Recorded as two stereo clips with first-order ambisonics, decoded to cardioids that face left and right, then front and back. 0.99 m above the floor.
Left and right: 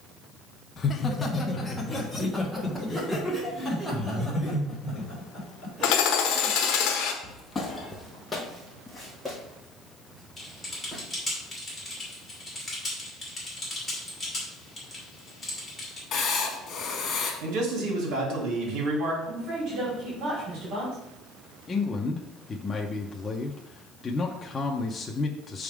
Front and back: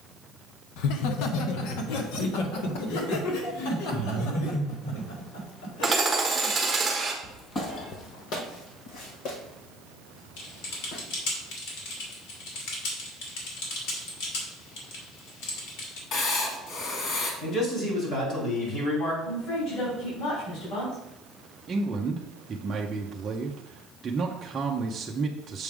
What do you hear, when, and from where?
0.8 s laughter: 25° left, 0.7 m; by 6.6 s 10° right, 4 m
5.8 s hammering: 100° left, 1.0 m
7.2 s footsteps: 65° left, 1.0 m; by 11.0 s straight ahead, 3.5 m
10.4 s typing on a keyboard: 10° left, 2.5 m
16.1 s writing: 40° left, 1.3 m
17.4 s a man speaking: 55° right, 2.5 m
19.2 s a woman speaking: 40° right, 3.5 m
21.7 s a man speaking: 135° left, 0.6 m